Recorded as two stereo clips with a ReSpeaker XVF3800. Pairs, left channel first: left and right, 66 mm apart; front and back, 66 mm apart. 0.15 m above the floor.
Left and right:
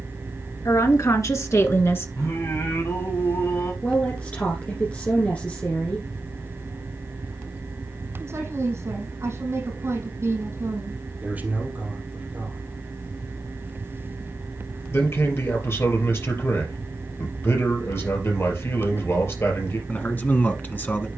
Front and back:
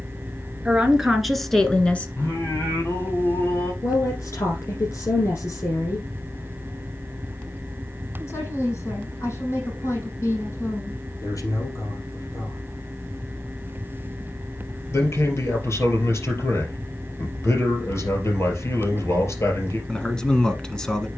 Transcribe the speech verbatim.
Her unconscious stateliness. Well, let's talk, if it's so necessary. Certainly, sir. I shall make a point of being at home. There's no God but God. Then came the episode of Mister Gray. Bitter as have been my feelings whilst that engagement. And the herdsman looked and saw that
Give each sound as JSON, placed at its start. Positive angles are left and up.
{"t": 0.7, "sound": "a woman speaking", "azimuth_deg": 110, "distance_m": 2.0}
{"t": 2.2, "sound": "singing", "azimuth_deg": 50, "distance_m": 4.0}
{"t": 3.8, "sound": "a woman speaking", "azimuth_deg": 25, "distance_m": 1.8}
{"t": 8.3, "sound": "a woman speaking", "azimuth_deg": -45, "distance_m": 5.5}
{"t": 11.2, "sound": "a man speaking", "azimuth_deg": -25, "distance_m": 3.5}
{"t": 14.9, "sound": "a man speaking", "azimuth_deg": 45, "distance_m": 3.5}
{"t": 19.9, "sound": "a man speaking", "azimuth_deg": 65, "distance_m": 1.2}